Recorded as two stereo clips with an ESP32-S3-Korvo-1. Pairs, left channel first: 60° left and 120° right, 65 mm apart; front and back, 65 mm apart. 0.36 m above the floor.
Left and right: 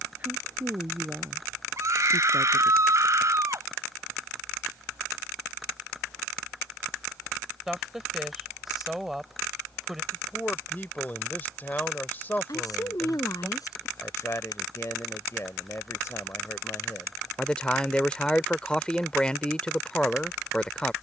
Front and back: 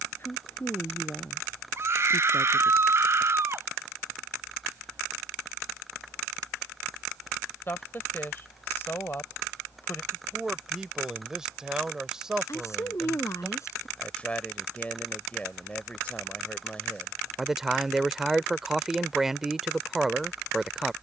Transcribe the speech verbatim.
How cool you are, replied Stuff the fish, sew up, put it... Poor people in this town are suffering. I soon realized... I tried it again and again, and every time I hurt my head. By the time they retired for coffee and brandy to the parlor, where the conference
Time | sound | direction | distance
0.2 | a woman speaking | 55° right | ?
1.8 | a scream | 145° right | ?
7.7 | a woman speaking | 35° right | ?
10.1 | a man speaking | 105° left | ?
12.5 | a woman speaking | 40° left | ?
14.0 | a man speaking | 60° left | ?
17.4 | a man speaking | 110° left | ?